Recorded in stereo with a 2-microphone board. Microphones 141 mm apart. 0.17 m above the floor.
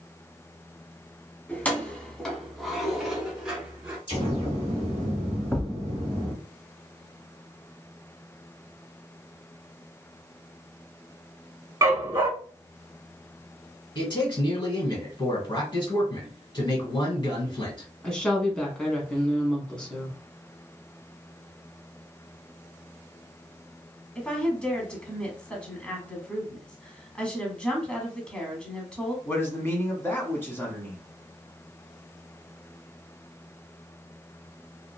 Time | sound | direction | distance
1.5 | keys jangling | 10° left (ahead or behind) | 0.9 m
4.1 | an explosion | 40° left (ahead or behind) | 2 m
5.5 | a thud | 5° left (ahead or behind) | 0.5 m
11.8 | a dog barking | 25° right (ahead or behind) | 0.6 m
13.9 | a man speaking | 35° left (ahead or behind) | 1.9 m
18.0 | a woman speaking | 5° left (ahead or behind) | 1.2 m
24.1 | a woman speaking | 5° left (ahead or behind) | 1.0 m
29.2 | a man speaking | 15° left (ahead or behind) | 1.1 m